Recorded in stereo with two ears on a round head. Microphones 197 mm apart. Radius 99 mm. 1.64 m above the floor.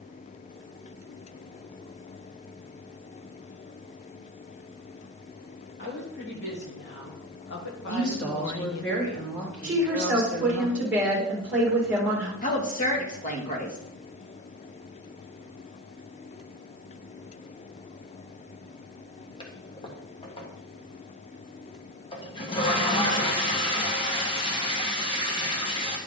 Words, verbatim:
I was pretty busy now. Up at five. These dolls were very unlucky. She herself put him to bed and played with him on... How absurd, explained Grace.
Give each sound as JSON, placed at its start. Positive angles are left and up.
{"t": 5.8, "sound": "a woman speaking", "side_deg": 55, "distance_m": 4.0}
{"t": 7.9, "sound": "a woman speaking", "side_deg": 10, "distance_m": 3.0}
{"t": 9.6, "sound": "a woman speaking", "side_deg": -5, "distance_m": 2.0}
{"t": 12.4, "sound": "a woman speaking", "side_deg": 40, "distance_m": 1.8}
{"t": 19.4, "sound": "a toilet flushing", "side_deg": 25, "distance_m": 1.4}